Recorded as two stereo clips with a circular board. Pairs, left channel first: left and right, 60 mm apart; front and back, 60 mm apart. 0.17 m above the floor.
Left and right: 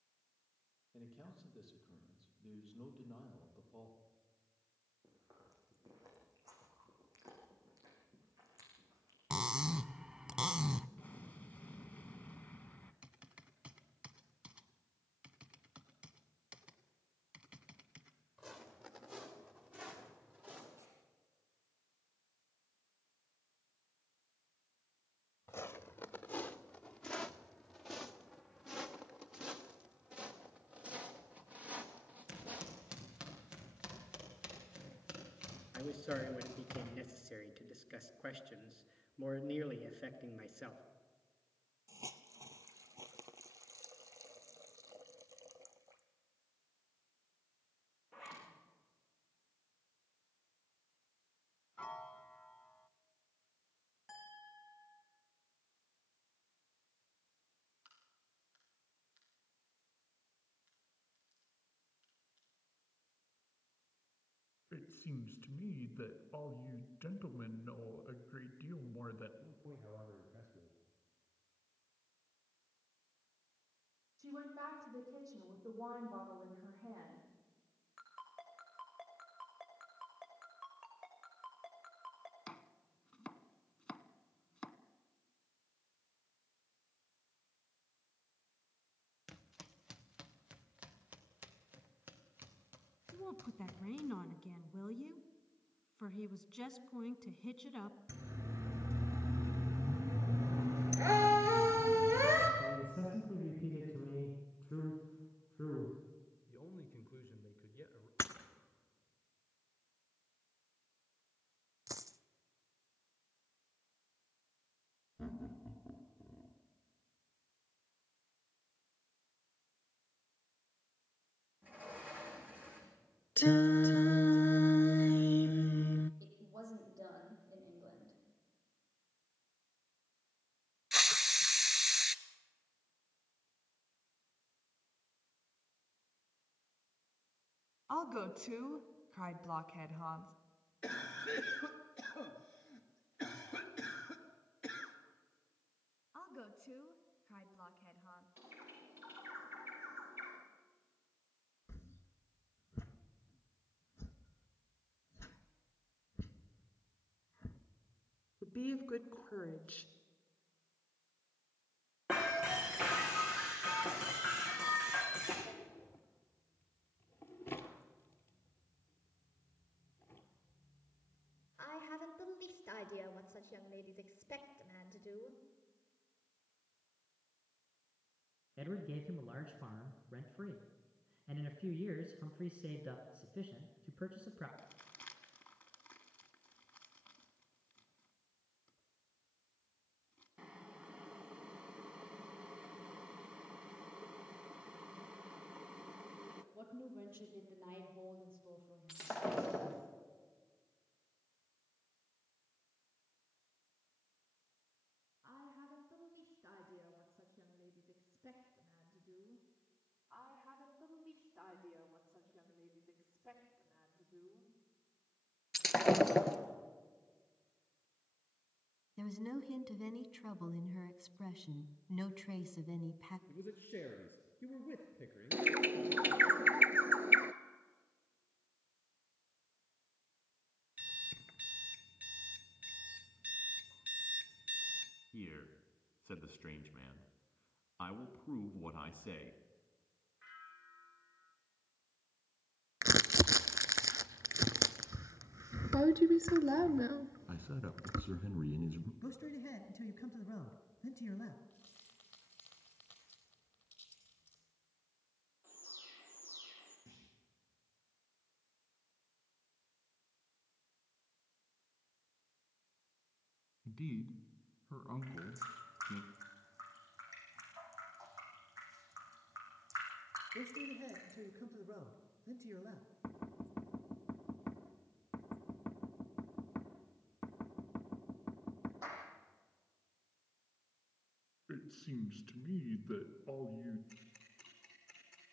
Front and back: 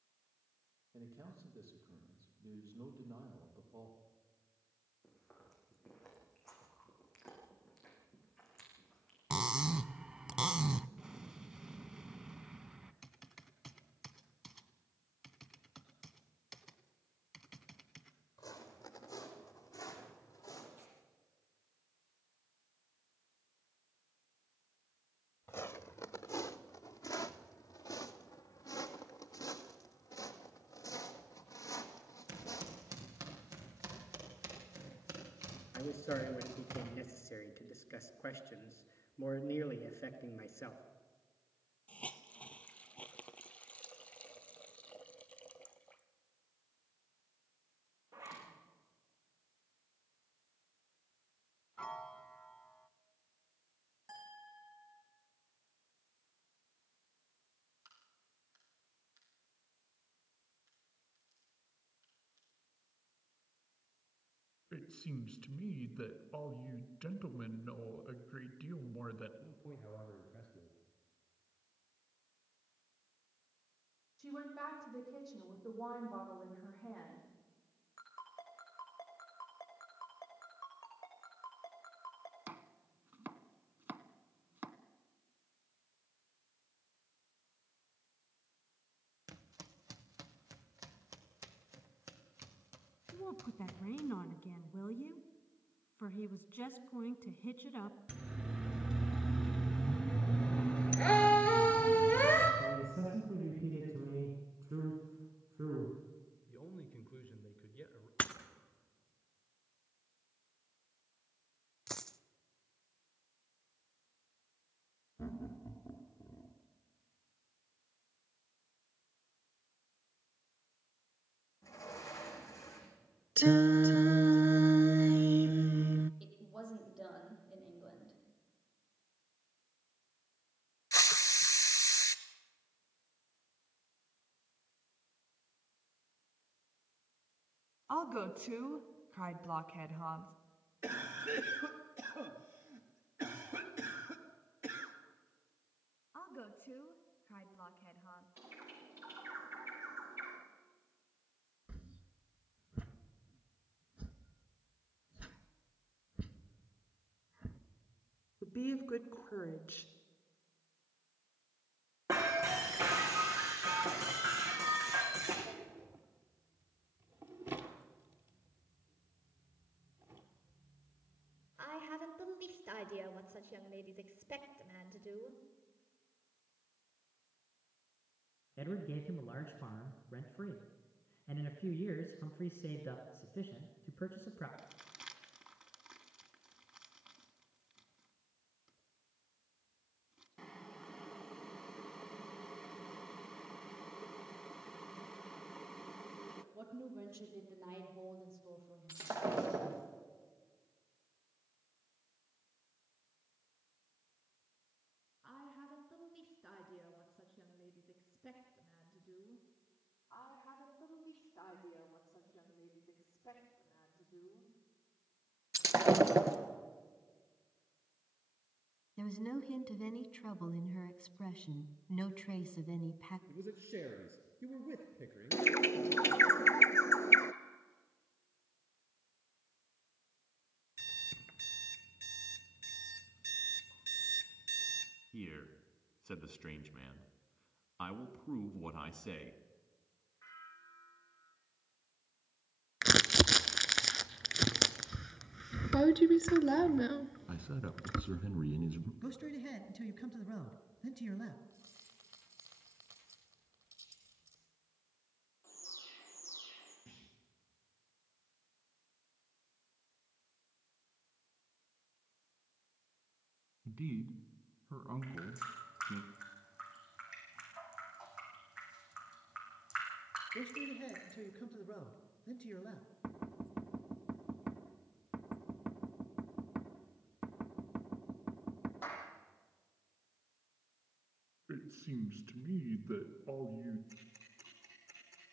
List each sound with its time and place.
0.9 s a man speaking: 175° right, 5.5 m
5.0 s chewing: 85° right, 7.5 m
9.3 s cutlery clinking: 135° right, 0.7 m
11.0 s an explosion: 120° left, 1.1 m
13.0 s typing on a keyboard: 80° right, 1.4 m
18.4 s footsteps: 15° right, 6 m; by 20.7 s 25° right, 9 m
20.8 s tearing paper: 130° right, 5 m
25.5 s footsteps: 45° left, 1.4 m; by 33.0 s 25° right, 4.5 m
32.3 s footsteps: 160° right, 7 m
35.7 s a man speaking: 10° right, 2.5 m
41.9 s a hiss: 65° right, 1.1 m
48.1 s a zipper: 175° right, 9 m
51.8 s a piano: 55° left, 0.9 m
54.1 s a clink: 170° right, 8 m
57.9 s a crack: 155° right, 9 m
64.7 s a man speaking: 70° left, 1.6 m
69.4 s a man speaking: 70° right, 3 m
74.2 s a woman speaking: 90° right, 8 m
78.0 s a ringtone: 10° right, 6.5 m
82.5 s chopping: 155° left, 0.7 m
89.3 s footsteps: straight behind, 1.7 m; by 94.1 s 135° right, 4.5 m
93.1 s a woman speaking: 15° left, 1.3 m
98.1 s a siren: 115° right, 3.5 m; by 102.5 s 55° right, 4.5 m
102.6 s a man speaking: 155° left, 7 m
106.5 s a man speaking: 50° left, 1.8 m
108.2 s breaking glass: 60° left, 1.1 m
111.9 s a dropped coin: 80° right, 0.6 m
115.2 s laughter: 15° left, 2.0 m
121.6 s a sliding door: 30° right, 7.5 m
123.4 s singing: 135° left, 0.6 m
126.2 s a woman speaking: 100° right, 7 m
130.9 s a hiss: 5° right, 0.6 m
137.9 s a woman speaking: 150° right, 1.2 m
140.8 s a cough: 160° left, 2.5 m
146.1 s a woman speaking: 15° left, 1.5 m
148.4 s a bird: 135° right, 7 m
151.7 s a whoosh: 120° left, 1.0 m
158.4 s a woman speaking: 35° left, 1.5 m
162.1 s breaking glass: 165° right, 5.5 m
165.5 s a drawer: 145° left, 2 m
171.6 s a woman speaking: 140° left, 2.5 m
178.6 s a man speaking: 30° right, 2.0 m
184.6 s crumpling: 125° left, 1.8 m
190.4 s boiling: 65° right, 1.2 m
196.5 s a woman speaking: 140° right, 5 m
198.9 s breaking glass: 175° right, 6.5 m
205.2 s a woman speaking: 100° right, 3 m
210.1 s a woman speaking: 25° right, 9 m
215.5 s breaking glass: 175° left, 1.9 m
219.0 s a woman speaking: 15° right, 1.0 m
223.3 s a man speaking: 145° left, 3.5 m
225.3 s a bird: 35° right, 0.5 m
230.8 s an alarm clock: 150° right, 1.8 m
235.1 s a man speaking: 75° left, 1.1 m
240.2 s a bell: 10° right, 2 m
242.8 s crumpling: 85° right, 0.6 m
247.3 s a man speaking: 125° right, 1.4 m
249.0 s a man speaking: 90° left, 1.6 m
251.5 s keys jangling: 155° left, 4 m
255.4 s an alarm: 45° right, 6 m
256.9 s a clunk: 80° right, 7 m
263.6 s a man speaking: 160° left, 1.3 m
265.0 s a running tap: 105° right, 6.5 m
270.3 s a man speaking: 70° right, 2.5 m
273.0 s knocking: 125° left, 1.4 m
278.8 s a clap: 60° right, 6.5 m
281.5 s a man speaking: 175° left, 2 m
283.9 s ticking: 170° left, 9.5 m